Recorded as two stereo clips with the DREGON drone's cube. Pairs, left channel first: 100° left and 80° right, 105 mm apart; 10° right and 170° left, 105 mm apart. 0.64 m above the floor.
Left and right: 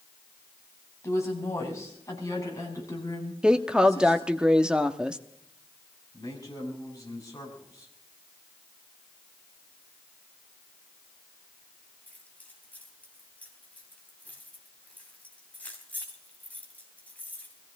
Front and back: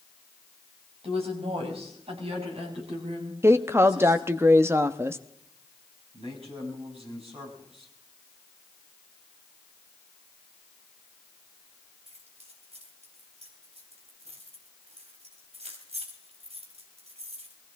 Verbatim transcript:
There was a noise at the other end of the room. Kate called Doctor Gray's office. Nature moves in circles.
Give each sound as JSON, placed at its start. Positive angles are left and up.
{"t": 1.0, "sound": "a woman speaking", "azimuth_deg": 160, "distance_m": 4.5}
{"t": 3.4, "sound": "a woman speaking", "azimuth_deg": -155, "distance_m": 0.8}
{"t": 6.1, "sound": "a man speaking", "azimuth_deg": 155, "distance_m": 6.0}
{"t": 12.1, "sound": "keys jangling", "azimuth_deg": 175, "distance_m": 3.0}